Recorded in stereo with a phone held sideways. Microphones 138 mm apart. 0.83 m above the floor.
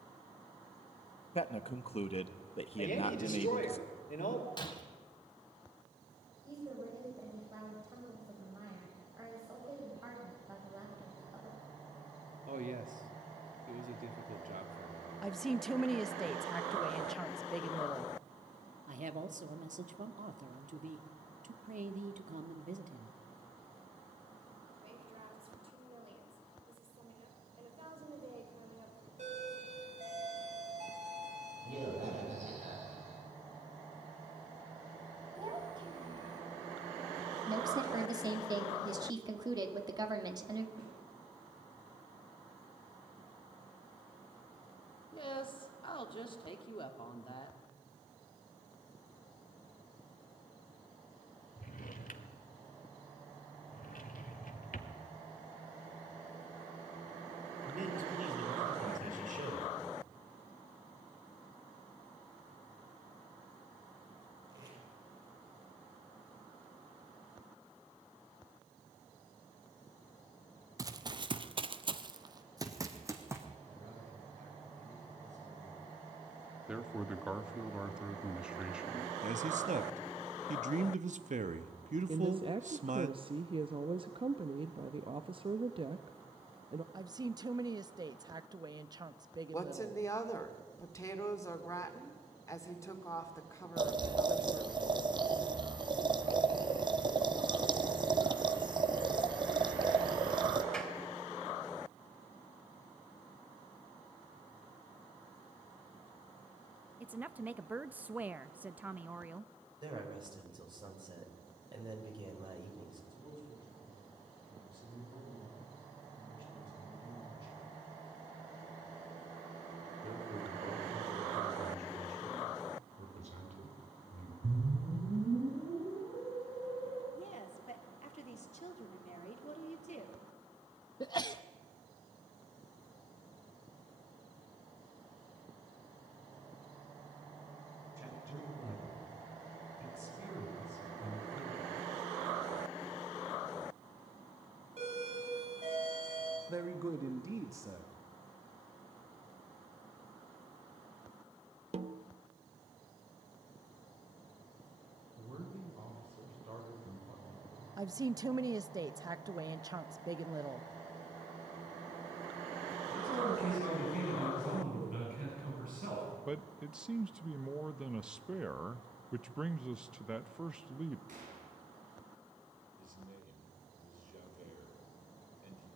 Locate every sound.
1.4 s a man speaking: 45° left (ahead or behind), 0.9 m
2.8 s a woman speaking: 75° left (ahead or behind), 3.5 m
4.6 s breaking glass: 35° left (ahead or behind), 2.5 m
6.5 s a woman speaking: 25° right (ahead or behind), 5 m
12.5 s a man speaking: 70° right (ahead or behind), 1.5 m
15.2 s a woman speaking: centre (ahead or behind), 0.8 m
18.9 s a man speaking: 65° right (ahead or behind), 1.3 m
24.8 s a woman speaking: 45° right (ahead or behind), 4 m
29.2 s a doorbell: 55° right (ahead or behind), 5.5 m
35.4 s a child speaking: 35° right (ahead or behind), 3.5 m
37.5 s a woman speaking: 30° right (ahead or behind), 2 m
40.8 s a snare drum: 35° right (ahead or behind), 7.5 m
45.1 s a woman speaking: 35° left (ahead or behind), 2 m
51.6 s a drawer: 80° left, 1.4 m
57.6 s a man speaking: 75° right (ahead or behind), 4 m
64.5 s tape being pulled: 30° right (ahead or behind), 8 m
70.8 s running footsteps: 25° right (ahead or behind), 1.2 m; by 73.5 s 20° right (ahead or behind), 3 m
73.7 s a man speaking: 60° right (ahead or behind), 6.5 m
76.7 s a man speaking: 5° right (ahead or behind), 1.6 m
79.2 s a man speaking: 60° right (ahead or behind), 1.0 m
82.1 s a woman speaking: 40° right (ahead or behind), 0.7 m
86.9 s a woman speaking: 30° right (ahead or behind), 0.8 m
89.5 s a woman speaking: 25° left (ahead or behind), 2.5 m
93.8 s boiling: 35° right (ahead or behind), 1.2 m
100.7 s a clap: 5° left (ahead or behind), 4 m
107.0 s a woman speaking: 10° right (ahead or behind), 0.5 m
109.8 s a man speaking: 35° right (ahead or behind), 4.5 m
113.1 s a man speaking: 35° right (ahead or behind), 8.5 m
120.0 s a man speaking: 55° right (ahead or behind), 4 m
124.4 s a whoosh: 45° right (ahead or behind), 6.5 m
127.1 s a woman speaking: 55° left (ahead or behind), 2.5 m
131.0 s a sneeze: 30° left (ahead or behind), 0.7 m
138.0 s a man speaking: 20° right (ahead or behind), 6.5 m
144.8 s a doorbell: 50° right (ahead or behind), 7.5 m
146.5 s a man speaking: 20° right (ahead or behind), 1.3 m
151.7 s a snare drum: 50° right (ahead or behind), 0.7 m
155.2 s a man speaking: 45° right (ahead or behind), 3.5 m
157.8 s a woman speaking: 25° right (ahead or behind), 0.5 m
162.9 s a man speaking: 85° right, 7.5 m
166.3 s a man speaking: 5° right (ahead or behind), 0.6 m
171.1 s a gunshot: 70° right (ahead or behind), 7.5 m
172.8 s a man speaking: 80° right, 4 m